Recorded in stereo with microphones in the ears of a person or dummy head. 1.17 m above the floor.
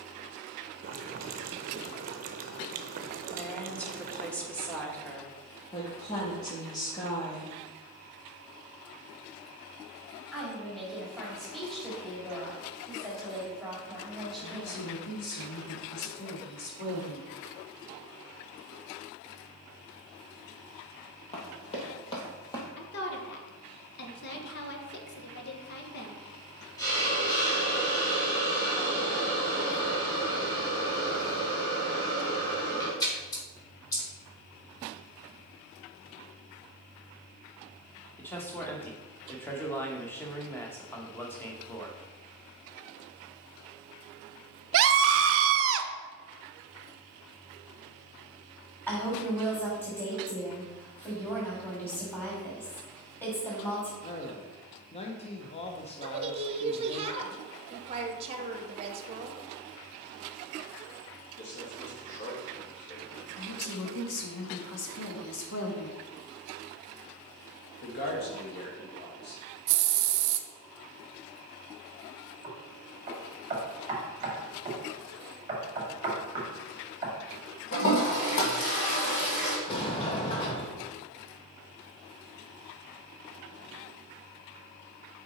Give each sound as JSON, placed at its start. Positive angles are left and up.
{"t": 0.8, "sound": "boiling", "side_deg": -50, "distance_m": 0.6}
{"t": 3.3, "sound": "a woman speaking", "side_deg": 5, "distance_m": 1.7}
{"t": 5.7, "sound": "a woman speaking", "side_deg": 25, "distance_m": 1.4}
{"t": 10.3, "sound": "a woman speaking", "side_deg": 5, "distance_m": 2.5}
{"t": 14.4, "sound": "a woman speaking", "side_deg": 75, "distance_m": 2.0}
{"t": 21.3, "sound": "running footsteps", "side_deg": 45, "distance_m": 1.7}
{"t": 22.8, "sound": "a woman speaking", "side_deg": 55, "distance_m": 1.2}
{"t": 26.8, "sound": "a hiss", "side_deg": 20, "distance_m": 2.5}
{"t": 33.0, "sound": "a splash", "side_deg": 25, "distance_m": 1.7}
{"t": 38.2, "sound": "a man speaking", "side_deg": 10, "distance_m": 1.0}
{"t": 44.7, "sound": "a scream", "side_deg": -70, "distance_m": 0.5}
{"t": 48.9, "sound": "a woman speaking", "side_deg": 10, "distance_m": 3.0}
{"t": 54.0, "sound": "a man speaking", "side_deg": 30, "distance_m": 0.8}
{"t": 56.0, "sound": "a woman speaking", "side_deg": -30, "distance_m": 1.2}
{"t": 61.4, "sound": "a man speaking", "side_deg": 55, "distance_m": 2.0}
{"t": 63.4, "sound": "a woman speaking", "side_deg": 90, "distance_m": 1.5}
{"t": 67.8, "sound": "a man speaking", "side_deg": 50, "distance_m": 1.7}
{"t": 69.7, "sound": "a hiss", "side_deg": -50, "distance_m": 0.5}
{"t": 72.4, "sound": "knocking", "side_deg": -20, "distance_m": 2.0}
{"t": 77.7, "sound": "a toilet flushing", "side_deg": 45, "distance_m": 1.5}
{"t": 79.7, "sound": "a sliding door", "side_deg": 35, "distance_m": 1.5}